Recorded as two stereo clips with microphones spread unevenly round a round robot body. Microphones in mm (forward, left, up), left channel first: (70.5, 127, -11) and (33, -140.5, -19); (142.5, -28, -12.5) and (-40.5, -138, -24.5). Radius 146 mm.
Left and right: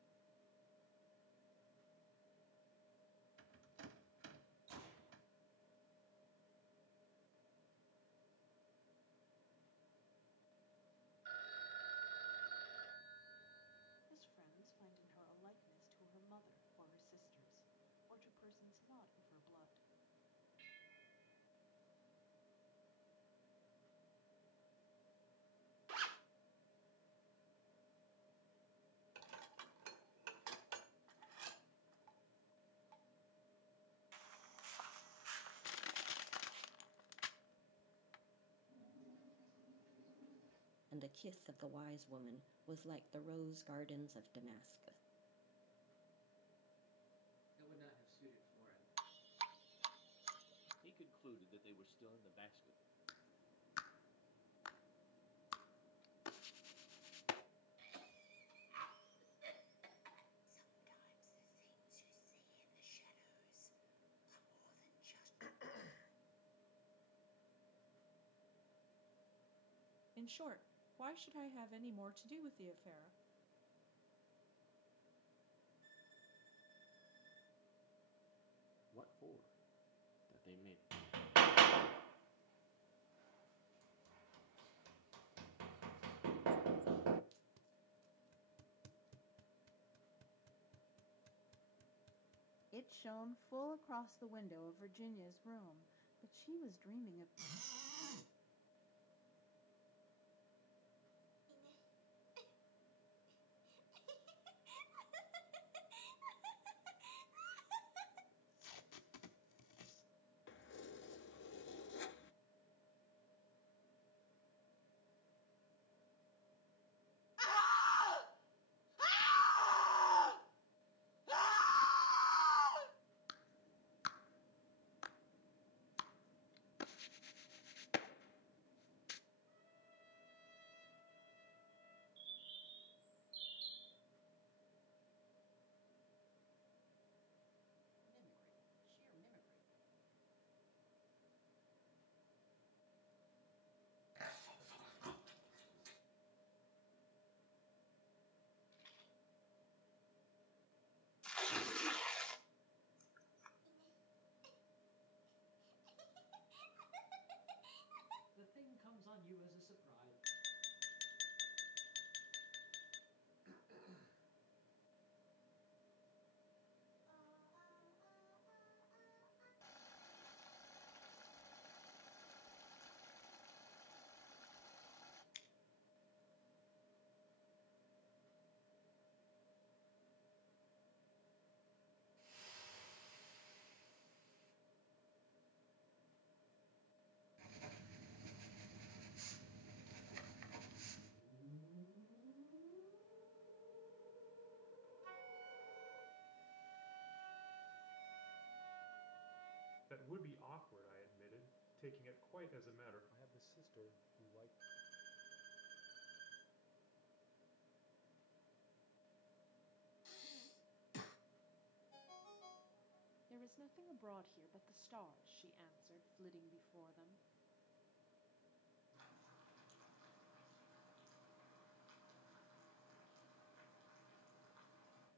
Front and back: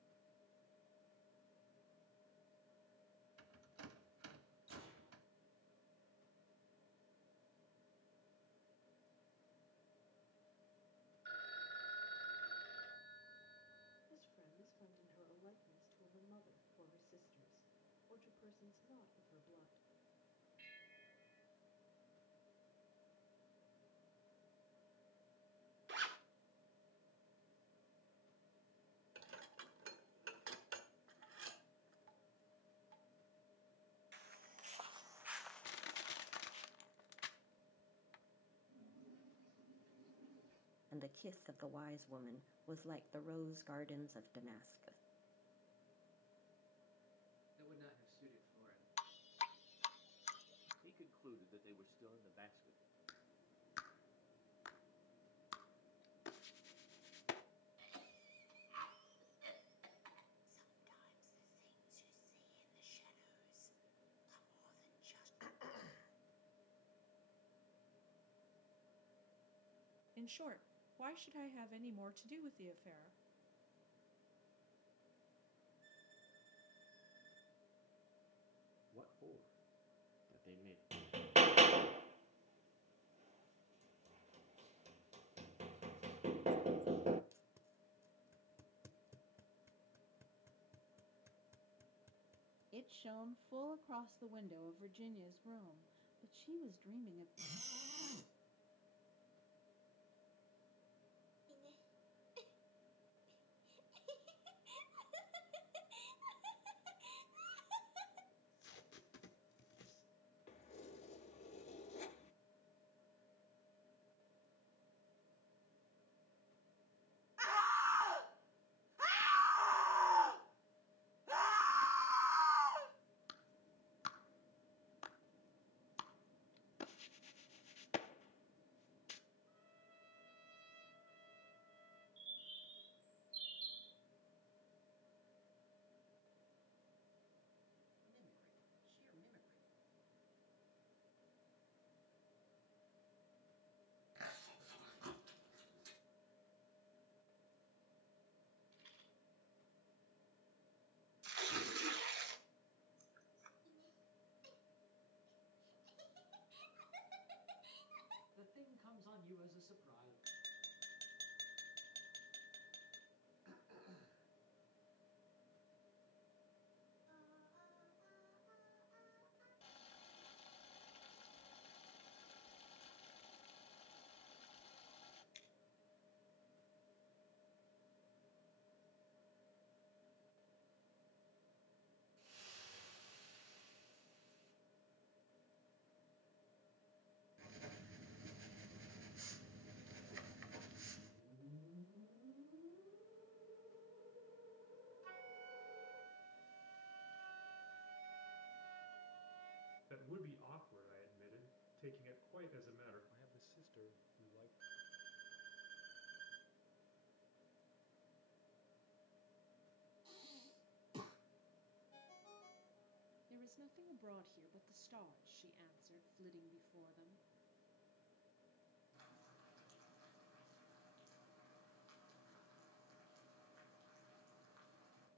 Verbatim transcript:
His friends find in her a likeness to her mother or her sisters, or to persons not of her blood. And the kiss of the wise woman was like the rose gardens of Damascus. It would not have suited Florin. He concluded that they were still in the basket. Sometimes the things you see in the shadows are more than just... In short, why should I have any more to do with the affair? What for? That they made it. It shone full across the window of Virginia's room, but she was dreaming of... The thing comes on you as a surprise. That would be awkward, I admitted, taking it quite as a matter. I have a sister who likes... There is nothing abroad here but the stars, she answered, flitting before them.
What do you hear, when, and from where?
3.4 s a rattle: 150° right, 1.0 m
4.7 s a gunshot: 125° right, 6 m
11.2 s a phone ringing: 110° right, 4.5 m
14.1 s a woman speaking: 95° left, 1.7 m
20.6 s a bell: 110° right, 2 m
25.9 s a zipper: 130° right, 2 m
29.1 s dishes clattering: 130° right, 1.6 m
34.1 s footsteps: 115° right, 1.8 m; by 36.6 s 25° right, 2.5 m
35.6 s crushing: 60° left, 0.6 m
38.7 s a splash: 150° right, 8.5 m
40.9 s a woman speaking: 100° right, 0.9 m
47.6 s a man speaking: 155° right, 9.5 m
49.0 s dripping: 30° right, 0.7 m
50.8 s a man speaking: 145° left, 0.9 m
53.1 s a clap: 70° left, 0.9 m
57.8 s a cough: 155° right, 3 m
60.5 s whispering: 35° left, 1.7 m
65.4 s throat clearing: 30° left, 1.5 m
70.2 s a woman speaking: 155° right, 0.9 m
75.8 s a violin: 165° right, 8.5 m
78.9 s a man speaking: 155° left, 0.9 m
80.9 s hammering: 90° right, 0.9 m
87.3 s tape being pulled: 70° right, 1.3 m
92.7 s a woman speaking: 160° left, 0.7 m
97.4 s a zipper: 90° right, 2.5 m
101.5 s laughter: 90° right, 2 m
108.3 s tape being pulled: 85° left, 1.2 m
110.5 s keys jangling: 80° left, 0.5 m
117.4 s a scream: 145° left, 1.0 m
123.3 s a clap: 75° left, 0.5 m
129.5 s a trumpet: 150° right, 9.5 m
132.2 s a bird: 135° right, 7 m
138.1 s a man speaking: 125° right, 3.5 m
144.2 s chewing: 145° right, 9 m
148.7 s a rattle: 165° left, 4.5 m
151.2 s tearing paper: 170° left, 0.8 m
153.7 s laughter: 110° right, 4 m
158.3 s a man speaking: 165° right, 6 m
160.2 s tapping: 135° left, 0.9 m
163.4 s throat clearing: 160° right, 4 m
167.1 s singing: 130° right, 8 m
169.6 s boiling: 10° left, 1.0 m
175.3 s scissors: 95° left, 1.4 m
182.2 s a splash: 160° right, 5.5 m
187.4 s writing: 125° right, 2 m
191.0 s a whoosh: 140° right, 4.5 m
195.0 s a flute: 150° right, 1.0 m
199.9 s a man speaking: 170° left, 1.9 m
203.1 s a man speaking: 5° left, 2 m
204.6 s a violin: 125° right, 1.8 m
210.1 s breathing: 135° left, 1.4 m
211.9 s a ringtone: 100° left, 2.5 m
213.3 s a woman speaking: straight behind, 0.8 m
218.9 s frying: 150° right, 8.5 m